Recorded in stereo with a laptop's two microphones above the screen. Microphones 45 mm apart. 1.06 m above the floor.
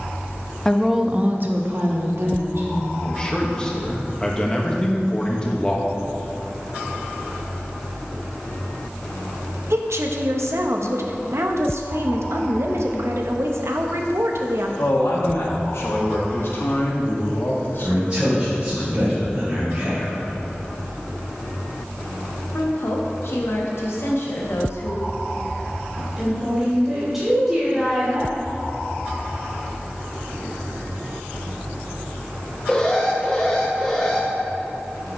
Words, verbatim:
I rolled onto a pile of damage. I'll show you, sir. I've done everything according to law. Picture to yourselves what boundless fame and unlimited credit awaits our report to the author. Oh, I'm not. Shall I wear whose time? Your officer intelligence is better than her care. I hope she learned to censure those who don't believe their duty, either.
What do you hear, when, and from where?
0.7 s a woman speaking: 10° left (ahead or behind), 0.9 m; by 2.9 s 75° right (ahead or behind), 2.5 m
3.0 s a man speaking: 20° left (ahead or behind), 1.5 m
9.7 s a woman speaking: 80° right, 0.9 m
14.8 s a man speaking: 80° left, 1.8 m
16.3 s a man speaking: 60° left (ahead or behind), 1.9 m
17.8 s a man speaking: 25° right (ahead or behind), 3 m
22.5 s a woman speaking: 70° left (ahead or behind), 1.2 m
25.9 s a woman speaking: 5° right (ahead or behind), 3.5 m
32.7 s an alarm: 20° left (ahead or behind), 2 m